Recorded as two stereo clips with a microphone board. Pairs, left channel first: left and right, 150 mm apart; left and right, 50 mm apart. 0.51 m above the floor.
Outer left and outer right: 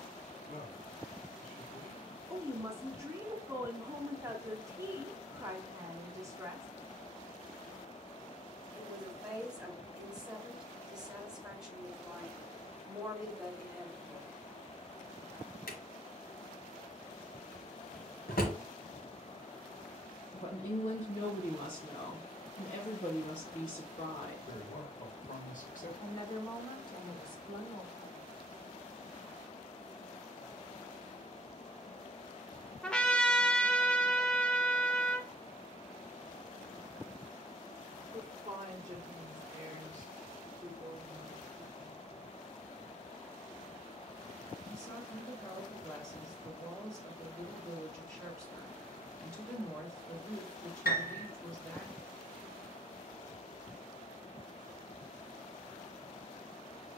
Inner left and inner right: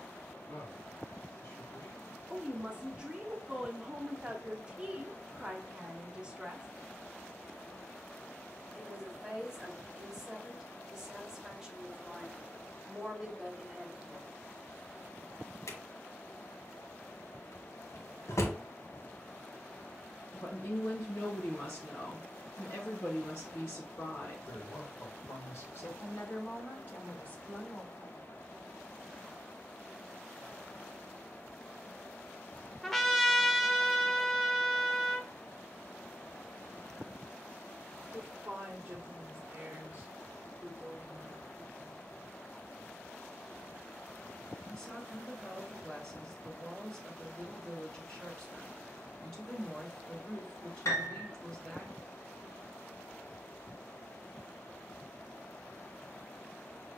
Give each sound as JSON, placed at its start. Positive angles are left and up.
{"t": 0.5, "sound": "a man speaking", "side_deg": 55, "distance_m": 2.5}
{"t": 2.3, "sound": "a woman speaking", "side_deg": -20, "distance_m": 1.3}
{"t": 8.7, "sound": "a woman speaking", "side_deg": -5, "distance_m": 2.0}
{"t": 15.7, "sound": "a drawer", "side_deg": 85, "distance_m": 1.2}
{"t": 20.3, "sound": "a woman speaking", "side_deg": 50, "distance_m": 1.4}
{"t": 24.5, "sound": "a man speaking", "side_deg": 60, "distance_m": 1.7}
{"t": 26.0, "sound": "a woman speaking", "side_deg": 30, "distance_m": 4.0}
{"t": 32.8, "sound": "a trumpet", "side_deg": 5, "distance_m": 0.8}
{"t": 38.1, "sound": "a woman speaking", "side_deg": -25, "distance_m": 1.1}
{"t": 44.7, "sound": "a woman speaking", "side_deg": 20, "distance_m": 1.6}
{"t": 50.9, "sound": "a piano", "side_deg": 85, "distance_m": 1.5}